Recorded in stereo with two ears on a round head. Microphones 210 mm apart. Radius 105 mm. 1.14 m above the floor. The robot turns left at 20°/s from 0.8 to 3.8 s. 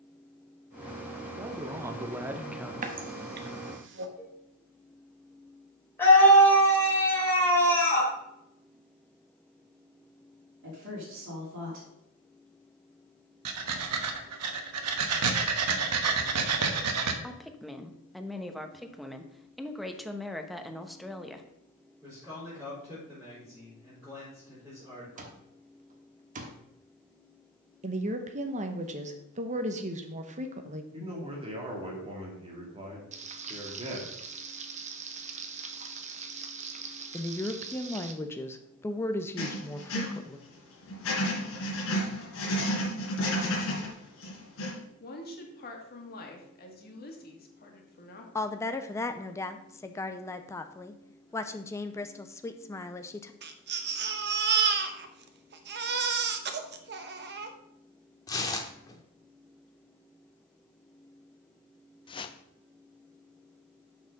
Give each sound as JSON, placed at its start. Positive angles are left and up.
{"t": 1.4, "sound": "a man speaking", "side_deg": -20, "distance_m": 0.7}
{"t": 2.8, "sound": "a running tap", "side_deg": -35, "distance_m": 0.9}
{"t": 4.2, "sound": "a cowbell", "side_deg": 10, "distance_m": 4.5}
{"t": 6.0, "sound": "a scream", "side_deg": 10, "distance_m": 4.0}
{"t": 10.6, "sound": "a woman speaking", "side_deg": -55, "distance_m": 3.0}
{"t": 13.4, "sound": "breathing", "side_deg": -75, "distance_m": 1.1}
{"t": 17.2, "sound": "a woman speaking", "side_deg": 0, "distance_m": 0.9}
{"t": 22.0, "sound": "a man speaking", "side_deg": -5, "distance_m": 4.5}
{"t": 25.2, "sound": "an alarm clock", "side_deg": -35, "distance_m": 1.0}
{"t": 27.8, "sound": "a woman speaking", "side_deg": -30, "distance_m": 0.9}
{"t": 30.9, "sound": "a man speaking", "side_deg": -25, "distance_m": 2.0}
{"t": 33.1, "sound": "frying", "side_deg": -30, "distance_m": 0.8}
{"t": 37.1, "sound": "a woman speaking", "side_deg": 10, "distance_m": 0.7}
{"t": 39.4, "sound": "writing", "side_deg": 60, "distance_m": 3.0}
{"t": 45.0, "sound": "a woman speaking", "side_deg": 45, "distance_m": 1.9}
{"t": 48.4, "sound": "a woman speaking", "side_deg": 10, "distance_m": 0.5}
{"t": 53.4, "sound": "a baby crying", "side_deg": -50, "distance_m": 0.9}
{"t": 58.3, "sound": "tearing paper", "side_deg": 15, "distance_m": 1.0}
{"t": 62.1, "sound": "a whoosh", "side_deg": 20, "distance_m": 0.5}